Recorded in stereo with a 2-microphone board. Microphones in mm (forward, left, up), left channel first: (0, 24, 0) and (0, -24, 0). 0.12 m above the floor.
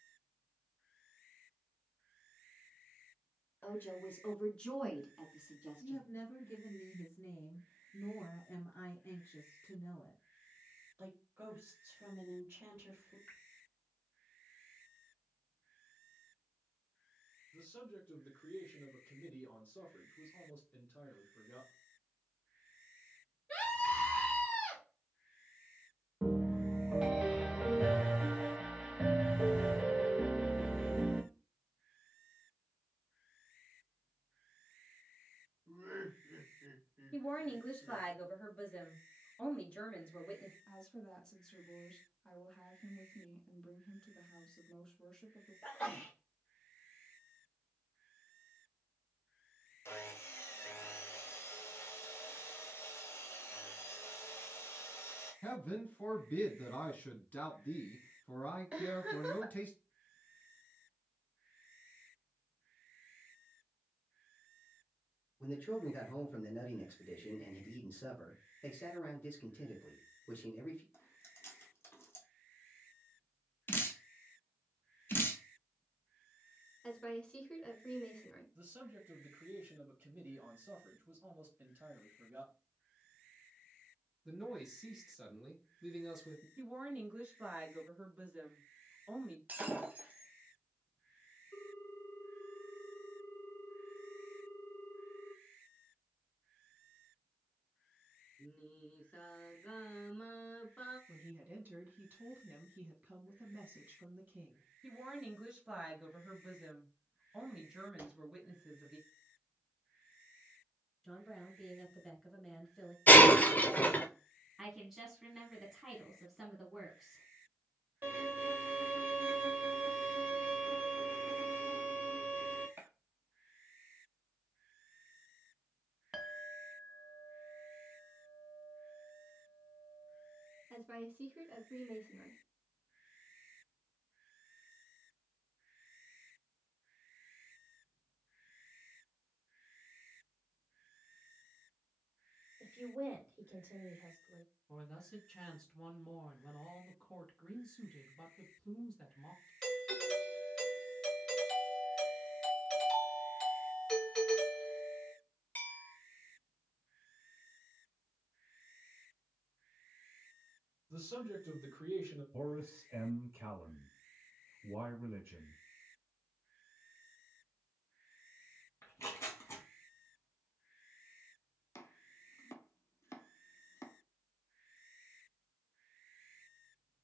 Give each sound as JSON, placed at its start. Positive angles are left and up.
{"t": 3.6, "sound": "a woman speaking", "side_deg": 45, "distance_m": 1.7}
{"t": 5.8, "sound": "a woman speaking", "side_deg": 55, "distance_m": 1.8}
{"t": 11.0, "sound": "a woman speaking", "side_deg": -45, "distance_m": 2.5}
{"t": 13.3, "sound": "dripping", "side_deg": 30, "distance_m": 0.9}
{"t": 17.5, "sound": "a man speaking", "side_deg": 35, "distance_m": 1.3}
{"t": 23.5, "sound": "a scream", "side_deg": 15, "distance_m": 2.0}
{"t": 26.2, "sound": "a piano", "side_deg": -15, "distance_m": 0.7}
{"t": 35.7, "sound": "laughter", "side_deg": -55, "distance_m": 2.0}
{"t": 37.1, "sound": "a woman speaking", "side_deg": 30, "distance_m": 1.4}
{"t": 40.7, "sound": "a woman speaking", "side_deg": 10, "distance_m": 1.2}
{"t": 45.6, "sound": "a sneeze", "side_deg": 20, "distance_m": 1.2}
{"t": 49.9, "sound": "sawing", "side_deg": 65, "distance_m": 0.9}
{"t": 55.4, "sound": "a man speaking", "side_deg": 35, "distance_m": 1.3}
{"t": 58.7, "sound": "a giggle", "side_deg": -25, "distance_m": 1.3}
{"t": 65.4, "sound": "a man speaking", "side_deg": 35, "distance_m": 1.4}
{"t": 70.9, "sound": "chewing", "side_deg": 55, "distance_m": 1.5}
{"t": 73.7, "sound": "dripping", "side_deg": 50, "distance_m": 0.9}
{"t": 76.8, "sound": "a woman speaking", "side_deg": 20, "distance_m": 1.1}
{"t": 78.5, "sound": "a man speaking", "side_deg": -40, "distance_m": 2.0}
{"t": 84.2, "sound": "a man speaking", "side_deg": -5, "distance_m": 1.6}
{"t": 86.6, "sound": "a woman speaking", "side_deg": -30, "distance_m": 1.2}
{"t": 89.5, "sound": "breaking glass", "side_deg": -35, "distance_m": 1.2}
{"t": 91.5, "sound": "a ringtone", "side_deg": 60, "distance_m": 0.8}
{"t": 98.4, "sound": "singing", "side_deg": 30, "distance_m": 1.0}
{"t": 101.1, "sound": "a woman speaking", "side_deg": -40, "distance_m": 1.8}
{"t": 104.8, "sound": "a woman speaking", "side_deg": -15, "distance_m": 1.5}
{"t": 108.0, "sound": "a gunshot", "side_deg": -40, "distance_m": 3.0}
{"t": 111.0, "sound": "a woman speaking", "side_deg": 5, "distance_m": 1.3}
{"t": 113.1, "sound": "breaking glass", "side_deg": 35, "distance_m": 0.6}
{"t": 114.6, "sound": "a woman speaking", "side_deg": -5, "distance_m": 1.3}
{"t": 118.0, "sound": "a violin", "side_deg": -45, "distance_m": 1.2}
{"t": 122.8, "sound": "a gunshot", "side_deg": -50, "distance_m": 0.6}
{"t": 126.1, "sound": "a clink", "side_deg": -5, "distance_m": 0.6}
{"t": 130.7, "sound": "a woman speaking", "side_deg": -40, "distance_m": 1.7}
{"t": 142.6, "sound": "a woman speaking", "side_deg": -50, "distance_m": 2.5}
{"t": 144.7, "sound": "a man speaking", "side_deg": 15, "distance_m": 1.9}
{"t": 149.6, "sound": "a doorbell", "side_deg": 15, "distance_m": 1.9}
{"t": 155.6, "sound": "a bell", "side_deg": 40, "distance_m": 0.6}
{"t": 160.9, "sound": "a man speaking", "side_deg": -65, "distance_m": 2.5}
{"t": 162.3, "sound": "a man speaking", "side_deg": -60, "distance_m": 3.0}
{"t": 168.8, "sound": "tearing paper", "side_deg": 70, "distance_m": 1.5}
{"t": 171.8, "sound": "chopping", "side_deg": 70, "distance_m": 0.5}